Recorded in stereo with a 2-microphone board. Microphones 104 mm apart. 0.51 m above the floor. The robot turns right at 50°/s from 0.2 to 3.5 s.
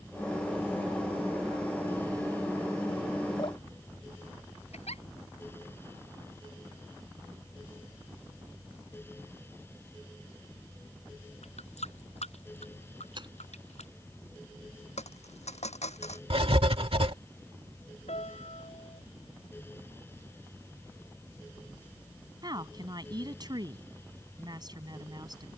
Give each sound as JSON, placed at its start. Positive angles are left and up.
{"t": 3.4, "sound": "dripping", "side_deg": 45}
{"t": 4.7, "sound": "a giggle", "side_deg": 70}
{"t": 11.4, "sound": "a running tap", "side_deg": 80}
{"t": 13.2, "sound": "tearing paper", "side_deg": -45}
{"t": 15.0, "sound": "a dropped coin", "side_deg": 85}
{"t": 16.3, "sound": "writing", "side_deg": -60}
{"t": 18.1, "sound": "a piano", "side_deg": 85}
{"t": 22.4, "sound": "a woman speaking", "side_deg": -40}